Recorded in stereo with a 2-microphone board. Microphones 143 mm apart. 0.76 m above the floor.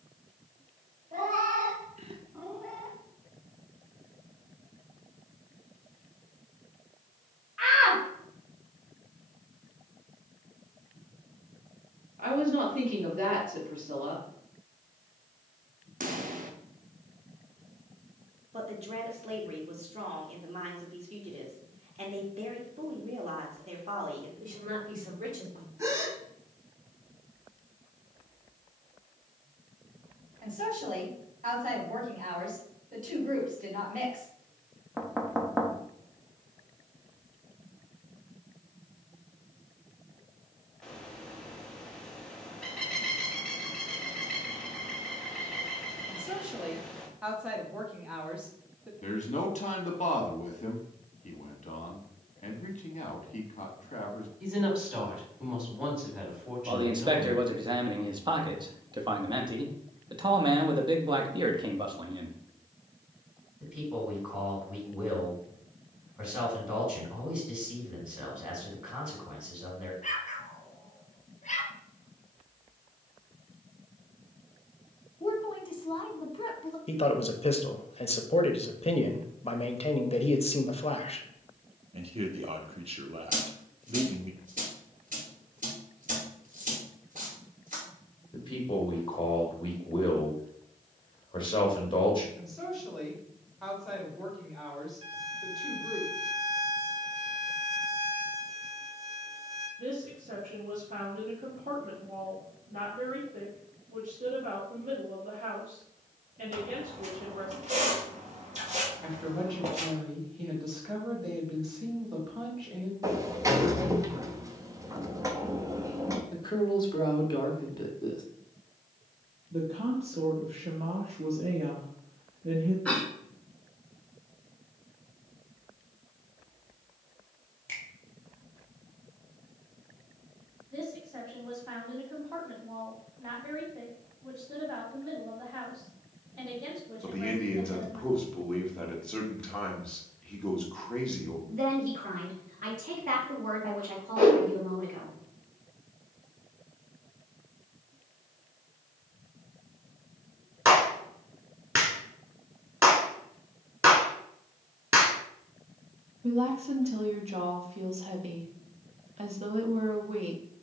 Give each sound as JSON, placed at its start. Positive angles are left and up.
{"t": 1.1, "sound": "a cat meowing", "side_deg": -70, "distance_m": 1.1}
{"t": 7.6, "sound": "a shout", "side_deg": 0, "distance_m": 0.9}
{"t": 12.2, "sound": "a woman speaking", "side_deg": -70, "distance_m": 1.7}
{"t": 16.0, "sound": "a pop", "side_deg": -70, "distance_m": 0.6}
{"t": 18.5, "sound": "a woman speaking", "side_deg": -50, "distance_m": 1.4}
{"t": 24.4, "sound": "a woman speaking", "side_deg": -70, "distance_m": 2.5}
{"t": 25.8, "sound": "a gasp", "side_deg": -25, "distance_m": 0.9}
{"t": 30.4, "sound": "a woman speaking", "side_deg": -65, "distance_m": 2.0}
{"t": 35.0, "sound": "knocking", "side_deg": 0, "distance_m": 0.7}
{"t": 40.8, "sound": "a bird", "side_deg": 5, "distance_m": 1.0}
{"t": 46.1, "sound": "a woman speaking", "side_deg": -10, "distance_m": 1.1}
{"t": 49.0, "sound": "a man speaking", "side_deg": 55, "distance_m": 1.1}
{"t": 54.4, "sound": "a woman speaking", "side_deg": -10, "distance_m": 2.5}
{"t": 56.6, "sound": "a man speaking", "side_deg": -35, "distance_m": 0.8}
{"t": 63.6, "sound": "a man speaking", "side_deg": -10, "distance_m": 2.5}
{"t": 70.0, "sound": "an explosion", "side_deg": 55, "distance_m": 1.0}
{"t": 75.2, "sound": "a woman speaking", "side_deg": 35, "distance_m": 0.8}
{"t": 76.9, "sound": "a man speaking", "side_deg": 45, "distance_m": 0.7}
{"t": 81.9, "sound": "a man speaking", "side_deg": -45, "distance_m": 0.8}
{"t": 83.3, "sound": "a dropped coin", "side_deg": -65, "distance_m": 2.5}
{"t": 88.3, "sound": "a man speaking", "side_deg": 35, "distance_m": 1.5}
{"t": 92.4, "sound": "a woman speaking", "side_deg": 0, "distance_m": 1.9}
{"t": 95.0, "sound": "a violin", "side_deg": -40, "distance_m": 1.4}
{"t": 99.8, "sound": "a woman speaking", "side_deg": -75, "distance_m": 1.5}
{"t": 106.5, "sound": "a squeak", "side_deg": -55, "distance_m": 1.4}
{"t": 109.0, "sound": "a woman speaking", "side_deg": -30, "distance_m": 1.5}
{"t": 113.0, "sound": "a sliding door", "side_deg": -25, "distance_m": 0.6}
{"t": 116.3, "sound": "a woman speaking", "side_deg": 30, "distance_m": 1.2}
{"t": 119.5, "sound": "a woman speaking", "side_deg": -50, "distance_m": 0.7}
{"t": 122.8, "sound": "a cough", "side_deg": 10, "distance_m": 1.1}
{"t": 127.7, "sound": "a finger snap", "side_deg": 15, "distance_m": 1.1}
{"t": 130.7, "sound": "a woman speaking", "side_deg": -25, "distance_m": 2.5}
{"t": 137.0, "sound": "a man speaking", "side_deg": 5, "distance_m": 1.3}
{"t": 141.5, "sound": "a woman speaking", "side_deg": -75, "distance_m": 2.0}
{"t": 144.2, "sound": "a whoosh", "side_deg": -70, "distance_m": 3.0}
{"t": 150.7, "sound": "a clap", "side_deg": -15, "distance_m": 1.2}
{"t": 156.2, "sound": "a woman speaking", "side_deg": -50, "distance_m": 1.0}